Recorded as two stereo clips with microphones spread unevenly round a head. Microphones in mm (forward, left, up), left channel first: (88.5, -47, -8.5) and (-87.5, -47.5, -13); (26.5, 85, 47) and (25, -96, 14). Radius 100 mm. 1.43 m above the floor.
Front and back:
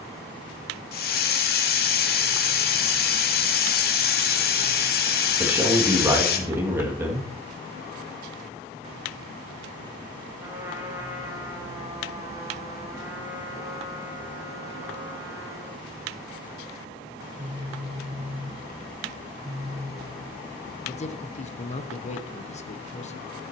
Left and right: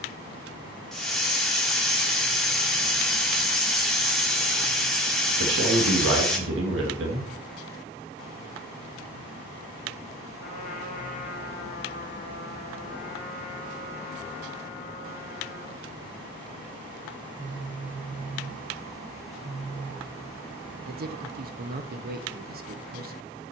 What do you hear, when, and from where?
0.9 s a hiss: 10° left, 1.4 m
5.4 s a man speaking: 100° right, 2.5 m
10.4 s a trumpet: 100° left, 2.5 m
17.2 s a phone buzzing: 120° right, 1.9 m
20.9 s a man speaking: 50° right, 0.9 m